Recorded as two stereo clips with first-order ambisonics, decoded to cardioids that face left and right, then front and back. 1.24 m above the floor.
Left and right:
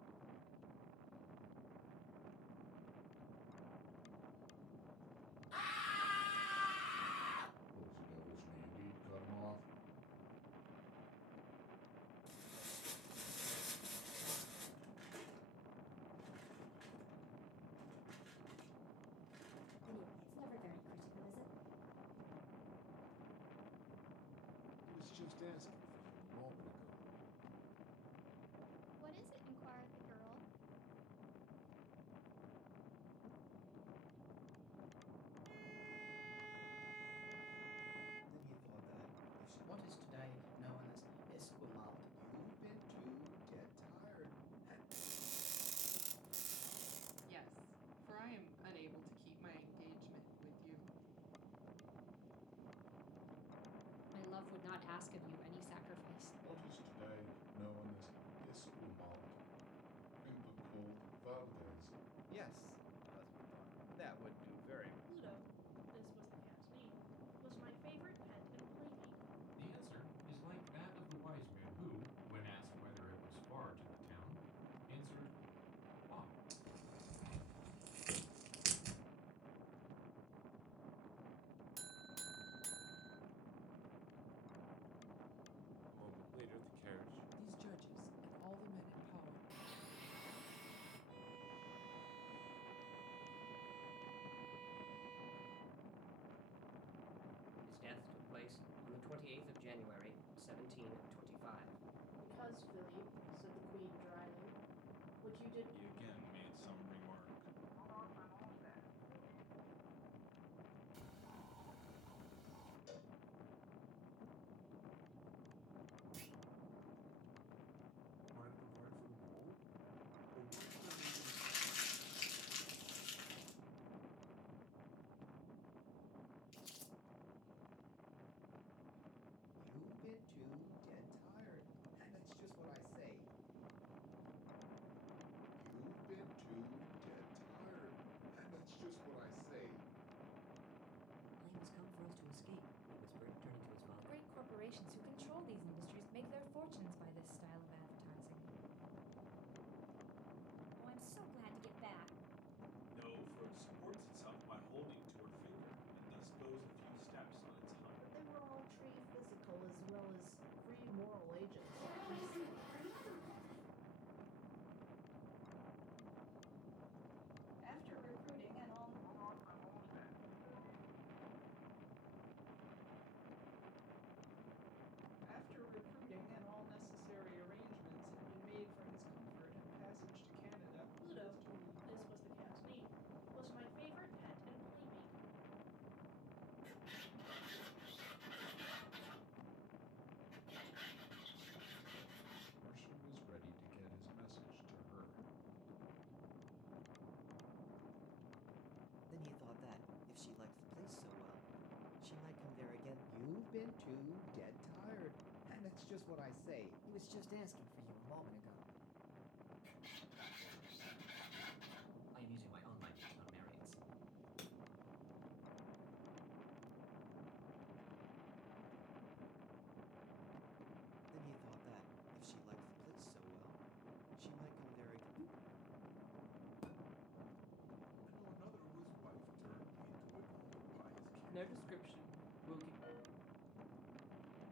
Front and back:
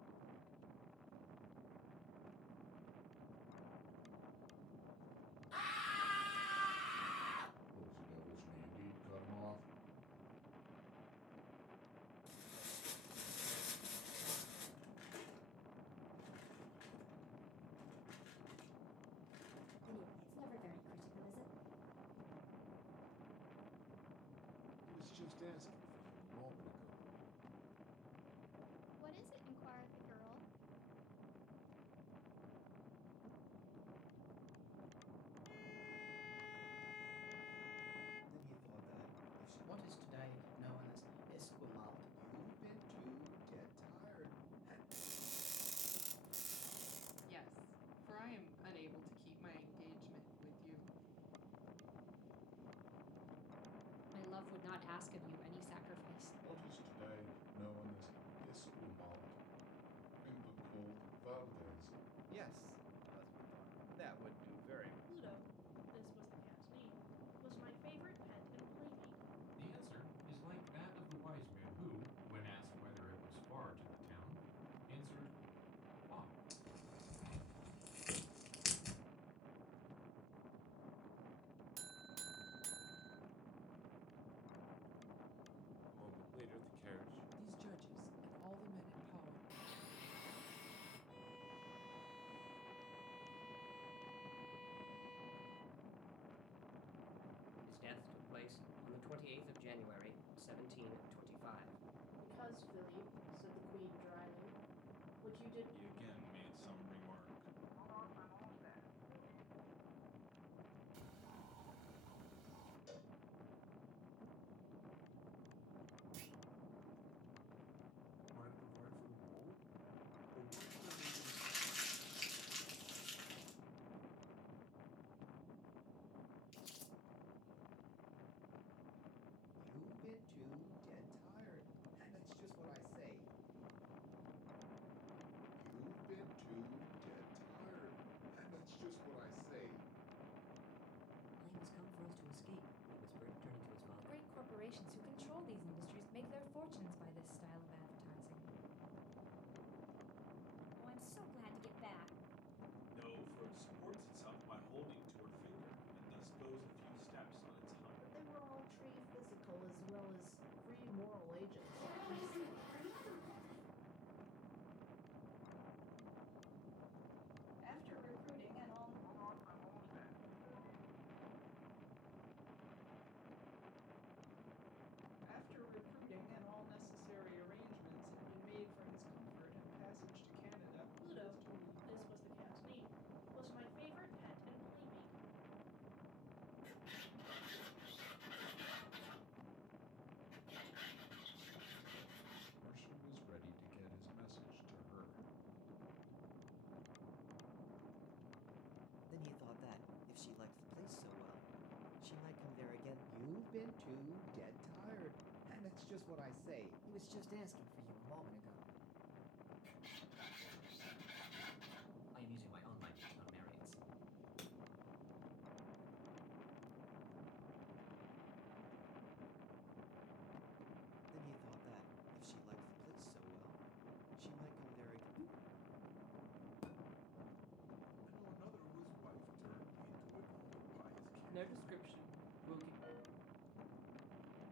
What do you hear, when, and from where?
5.5 s a scream: 55° left, 3.5 m; by 7.5 s 70° left, 4.5 m
7.7 s a man speaking: 45° left, 3 m
12.3 s tearing paper: 20° left, 3 m
14.8 s cutlery clinking: 5° right, 1.3 m
19.9 s a woman speaking: 50° left, 1.4 m
24.9 s a man speaking: 105° left, 1.2 m
29.0 s a woman speaking: 40° right, 0.7 m
35.5 s a violin: 40° right, 1.4 m
38.3 s a man speaking: 40° left, 3.5 m
39.7 s a man speaking: 30° left, 2 m
42.2 s a man speaking: 70° left, 2.5 m
44.9 s crushing: 120° right, 0.7 m
47.3 s a woman speaking: 60° right, 1.9 m
54.1 s a woman speaking: 55° left, 1.1 m
56.4 s a man speaking: 45° left, 5 m
62.3 s a man speaking: 145° left, 0.8 m
65.1 s a woman speaking: 30° right, 1.8 m
69.6 s a man speaking: 65° left, 5.5 m
76.5 s tearing paper: 65° right, 1.7 m
81.8 s a buzzer: 155° right, 0.7 m
85.9 s a man speaking: 85° right, 0.8 m
87.4 s a woman speaking: 90° left, 1.1 m
89.5 s a blender: straight ahead, 1.7 m
91.1 s a violin: 75° right, 1.0 m
97.7 s a man speaking: straight ahead, 1.2 m
102.2 s a woman speaking: 25° left, 3.5 m
105.7 s a man speaking: 80° left, 1.3 m
107.8 s a man speaking: 25° left, 0.6 m
110.9 s a bird: 155° right, 1.0 m
112.9 s a cowbell: 60° left, 1.8 m
116.1 s a clunk: 160° right, 0.6 m
118.3 s a man speaking: 35° right, 2.0 m
120.5 s crumpling: 75° left, 2 m
126.5 s crumpling: 40° left, 5 m
129.6 s a man speaking: 70° left, 4.5 m
135.6 s a man speaking: 30° left, 2.5 m
141.4 s a man speaking: 75° right, 1.0 m
144.0 s a woman speaking: 80° right, 1.1 m
150.8 s a woman speaking: 70° right, 1.4 m
152.9 s a man speaking: 50° left, 4 m
158.0 s a woman speaking: 80° right, 0.9 m
161.6 s a zipper: 20° left, 4.5 m
167.6 s a woman speaking: 30° left, 5.5 m
169.0 s a man speaking: 55° left, 0.7 m
175.2 s a woman speaking: 5° left, 2.5 m
181.0 s a woman speaking: 50° left, 3.5 m
186.6 s a squeak: 20° left, 2.5 m
192.6 s a man speaking: 25° left, 1.7 m
199.1 s a man speaking: 5° right, 0.8 m
203.1 s a man speaking: 125° left, 0.5 m
206.9 s a man speaking: 90° left, 1.0 m
209.6 s a squeak: 55° left, 5.5 m
212.1 s a man speaking: 45° right, 1.9 m
214.4 s breaking glass: 50° left, 2.5 m
221.1 s a man speaking: 130° right, 0.7 m
225.2 s a pop: 25° left, 1.1 m
228.1 s a man speaking: 20° left, 2.5 m
231.3 s a woman speaking: 165° left, 0.6 m
232.8 s a piano: 75° left, 4 m